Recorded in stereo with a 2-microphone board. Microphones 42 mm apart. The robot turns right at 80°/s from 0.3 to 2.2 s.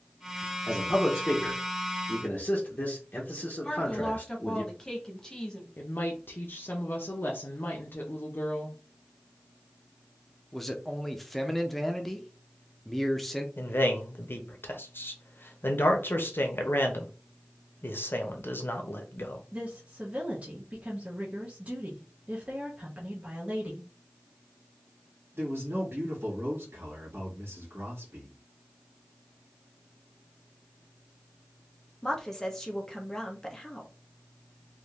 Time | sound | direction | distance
0.7 | a man speaking | centre (ahead or behind) | 0.9 m
3.6 | a woman speaking | 20° left (ahead or behind) | 1.0 m
5.8 | a woman speaking | 55° left (ahead or behind) | 0.6 m
10.5 | a man speaking | 10° left (ahead or behind) | 0.6 m
13.6 | a man speaking | 60° left (ahead or behind) | 0.7 m
19.5 | a woman speaking | 35° right (ahead or behind) | 0.8 m
25.3 | a man speaking | 70° right (ahead or behind) | 1.8 m
32.0 | a woman speaking | 10° left (ahead or behind) | 0.9 m